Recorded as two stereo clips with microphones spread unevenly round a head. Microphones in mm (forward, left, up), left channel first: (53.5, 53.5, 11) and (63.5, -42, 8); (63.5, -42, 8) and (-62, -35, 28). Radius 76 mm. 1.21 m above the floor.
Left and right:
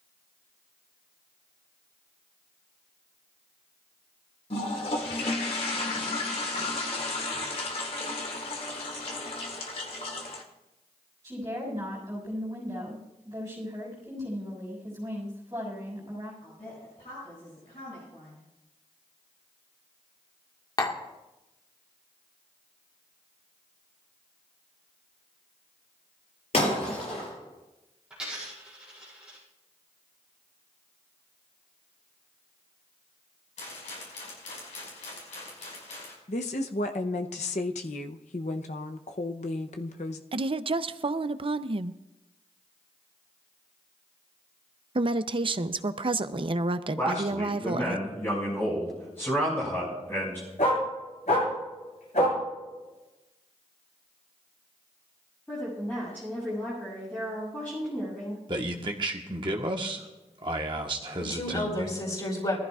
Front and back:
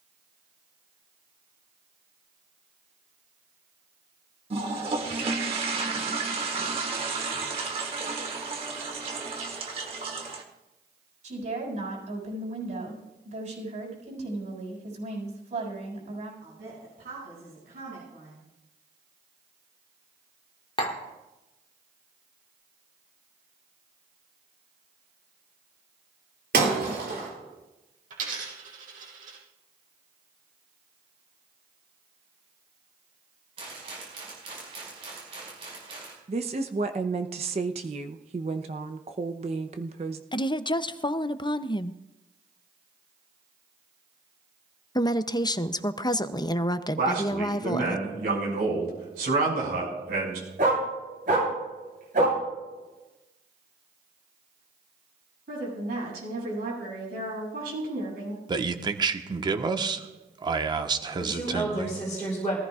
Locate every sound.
4.5 s a toilet flushing: 130° left, 1.4 m
11.2 s a woman speaking: 155° right, 7.5 m
16.4 s a woman speaking: 145° left, 7 m
20.8 s tapping: 50° left, 1.7 m
26.5 s breaking glass: 150° left, 5.5 m
28.1 s a dropped coin: 170° right, 6 m
33.6 s a rattle: 120° left, 5.5 m
36.3 s a woman speaking: 125° left, 0.7 m
40.3 s a woman speaking: 55° right, 0.6 m
45.0 s a woman speaking: 55° right, 0.7 m
47.0 s a man speaking: 170° left, 6 m
50.6 s a dog barking: 135° left, 7.5 m
55.5 s a woman speaking: 175° left, 8 m
58.5 s a man speaking: 125° right, 1.2 m
61.2 s a woman speaking: 65° left, 3.5 m